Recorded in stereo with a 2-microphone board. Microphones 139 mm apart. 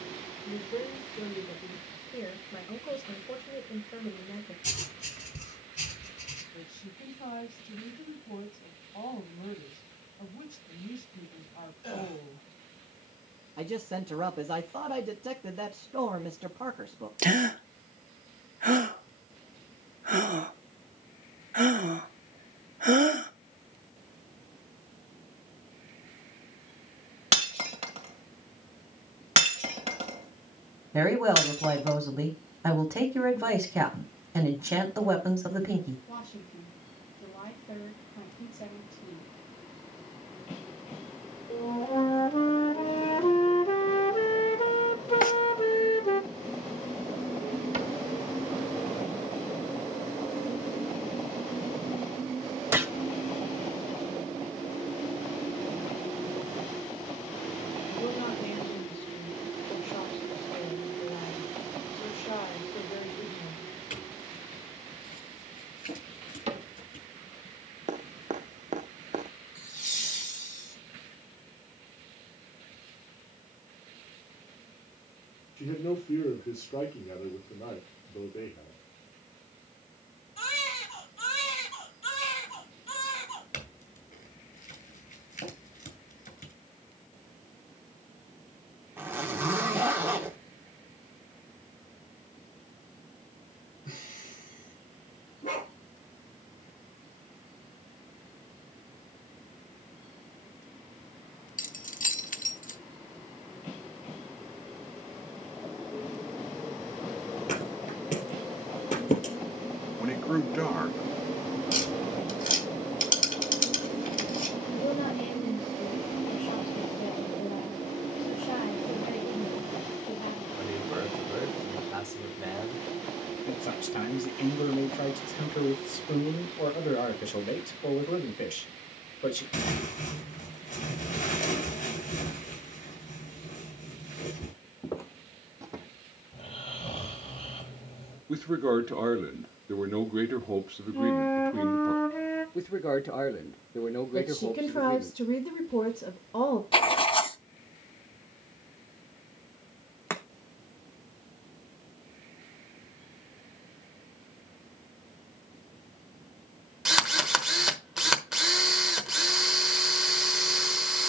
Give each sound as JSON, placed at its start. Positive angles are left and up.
{"t": 0.5, "sound": "a woman speaking", "side_deg": 40, "distance_m": 2.0}
{"t": 2.1, "sound": "a woman speaking", "side_deg": 35, "distance_m": 2.5}
{"t": 4.6, "sound": "writing", "side_deg": 65, "distance_m": 2.5}
{"t": 6.5, "sound": "a woman speaking", "side_deg": 75, "distance_m": 5.0}
{"t": 11.8, "sound": "a gasp", "side_deg": 45, "distance_m": 3.5}
{"t": 13.6, "sound": "a man speaking", "side_deg": -45, "distance_m": 0.9}
{"t": 17.2, "sound": "a gasp", "side_deg": -75, "distance_m": 0.6}
{"t": 27.3, "sound": "breaking glass", "side_deg": -55, "distance_m": 1.9}
{"t": 30.9, "sound": "a woman speaking", "side_deg": -20, "distance_m": 2.5}
{"t": 36.1, "sound": "a woman speaking", "side_deg": 50, "distance_m": 3.0}
{"t": 41.5, "sound": "a flute", "side_deg": 45, "distance_m": 0.6}
{"t": 45.2, "sound": "a drawer", "side_deg": 80, "distance_m": 0.8}
{"t": 47.7, "sound": "a cupboard door", "side_deg": -60, "distance_m": 2.5}
{"t": 52.7, "sound": "a gunshot", "side_deg": -20, "distance_m": 0.9}
{"t": 57.9, "sound": "a woman speaking", "side_deg": 50, "distance_m": 3.5}
{"t": 63.9, "sound": "a clink", "side_deg": 75, "distance_m": 6.0}
{"t": 66.5, "sound": "a cupboard door", "side_deg": -50, "distance_m": 1.4}
{"t": 67.9, "sound": "dripping", "side_deg": -60, "distance_m": 0.6}
{"t": 69.5, "sound": "laughter", "side_deg": 75, "distance_m": 3.0}
{"t": 75.6, "sound": "a man speaking", "side_deg": 50, "distance_m": 2.5}
{"t": 80.4, "sound": "a baby crying", "side_deg": 45, "distance_m": 2.5}
{"t": 83.5, "sound": "a clink", "side_deg": 85, "distance_m": 2.5}
{"t": 89.0, "sound": "a zipper", "side_deg": -15, "distance_m": 1.5}
{"t": 93.8, "sound": "breathing", "side_deg": 85, "distance_m": 4.0}
{"t": 95.4, "sound": "a dog barking", "side_deg": 65, "distance_m": 5.0}
{"t": 101.6, "sound": "keys jangling", "side_deg": 75, "distance_m": 0.5}
{"t": 107.5, "sound": "a thud", "side_deg": 70, "distance_m": 2.5}
{"t": 110.0, "sound": "a man speaking", "side_deg": 5, "distance_m": 0.9}
{"t": 111.7, "sound": "tapping", "side_deg": 75, "distance_m": 1.7}
{"t": 114.7, "sound": "a woman speaking", "side_deg": 70, "distance_m": 4.0}
{"t": 120.6, "sound": "a man speaking", "side_deg": -20, "distance_m": 2.5}
{"t": 123.5, "sound": "a man speaking", "side_deg": 70, "distance_m": 2.0}
{"t": 129.5, "sound": "tearing paper", "side_deg": 80, "distance_m": 3.0}
{"t": 134.8, "sound": "footsteps", "side_deg": 35, "distance_m": 0.9}
{"t": 136.3, "sound": "snoring", "side_deg": 50, "distance_m": 4.0}
{"t": 138.3, "sound": "a man speaking", "side_deg": -25, "distance_m": 0.9}
{"t": 140.9, "sound": "a flute", "side_deg": 15, "distance_m": 0.8}
{"t": 142.6, "sound": "a man speaking", "side_deg": 30, "distance_m": 0.6}
{"t": 144.1, "sound": "a woman speaking", "side_deg": 40, "distance_m": 1.2}
{"t": 146.7, "sound": "writing", "side_deg": 40, "distance_m": 0.5}
{"t": 150.1, "sound": "chopping", "side_deg": 15, "distance_m": 0.9}
{"t": 156.8, "sound": "a drill", "side_deg": -5, "distance_m": 1.0}